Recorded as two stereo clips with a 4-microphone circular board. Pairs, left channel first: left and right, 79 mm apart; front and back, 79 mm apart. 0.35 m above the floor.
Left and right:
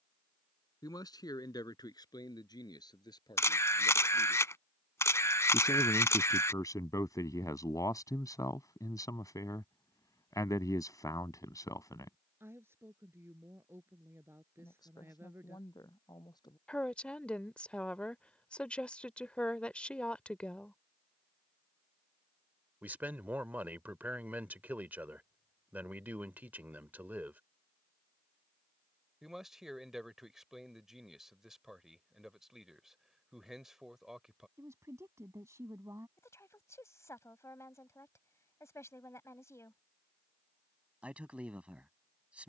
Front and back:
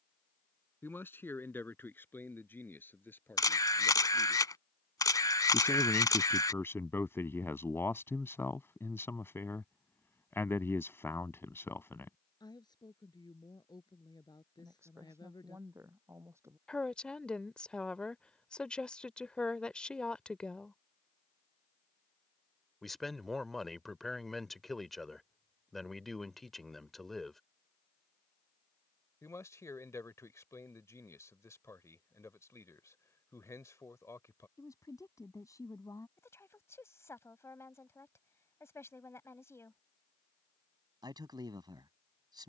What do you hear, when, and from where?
0.8 s a man speaking: 60° left; by 4.4 s 65° left
3.4 s a camera shutter: 40° left
5.5 s a man speaking: 55° left
12.4 s a woman speaking: 30° right
14.6 s a woman speaking: 125° left
16.7 s a woman speaking: 50° left
22.8 s a man speaking: 80° right
29.2 s a man speaking: 5° right
34.6 s a woman speaking: 40° right
36.2 s a woman speaking: 50° left
41.0 s a man speaking: 160° right